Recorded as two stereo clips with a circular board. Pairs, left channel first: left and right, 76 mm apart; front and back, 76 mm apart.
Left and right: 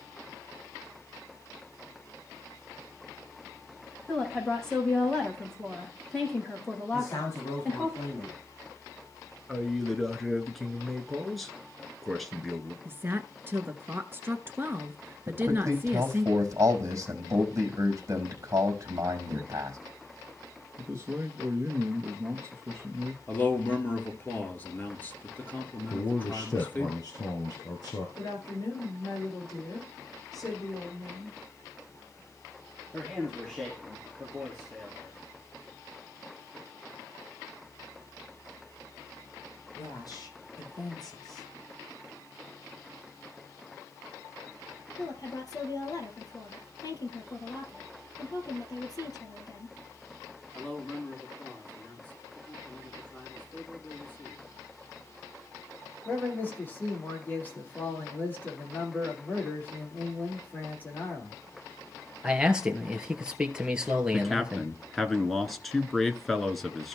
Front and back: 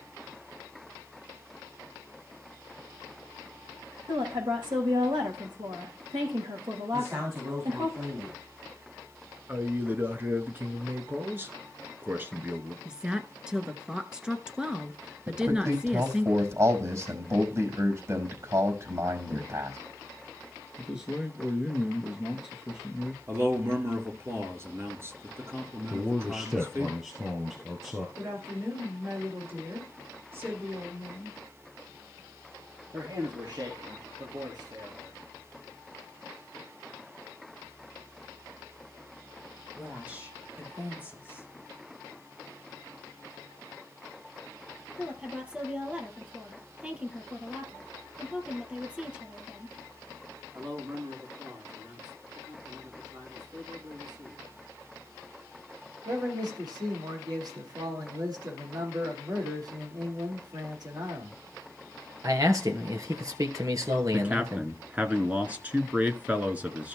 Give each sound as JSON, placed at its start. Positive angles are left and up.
{"t": 4.1, "sound": "a woman speaking", "azimuth_deg": 170, "distance_m": 5.5}
{"t": 6.9, "sound": "a man speaking", "azimuth_deg": 125, "distance_m": 6.0}
{"t": 9.5, "sound": "a man speaking", "azimuth_deg": 175, "distance_m": 1.2}
{"t": 12.8, "sound": "a woman speaking", "azimuth_deg": -110, "distance_m": 1.3}
{"t": 15.3, "sound": "a man speaking", "azimuth_deg": -135, "distance_m": 5.0}
{"t": 20.8, "sound": "a man speaking", "azimuth_deg": -105, "distance_m": 1.3}
{"t": 23.3, "sound": "a man speaking", "azimuth_deg": 145, "distance_m": 2.5}
{"t": 25.9, "sound": "a man speaking", "azimuth_deg": 100, "distance_m": 2.0}
{"t": 28.2, "sound": "a woman speaking", "azimuth_deg": 120, "distance_m": 6.5}
{"t": 32.9, "sound": "a man speaking", "azimuth_deg": 175, "distance_m": 3.5}
{"t": 39.8, "sound": "a woman speaking", "azimuth_deg": 115, "distance_m": 3.5}
{"t": 45.0, "sound": "a woman speaking", "azimuth_deg": 110, "distance_m": 2.5}
{"t": 50.5, "sound": "a man speaking", "azimuth_deg": 160, "distance_m": 7.0}
{"t": 56.0, "sound": "a man speaking", "azimuth_deg": 155, "distance_m": 5.5}
{"t": 62.2, "sound": "a man speaking", "azimuth_deg": -165, "distance_m": 2.0}
{"t": 64.1, "sound": "a man speaking", "azimuth_deg": 175, "distance_m": 1.3}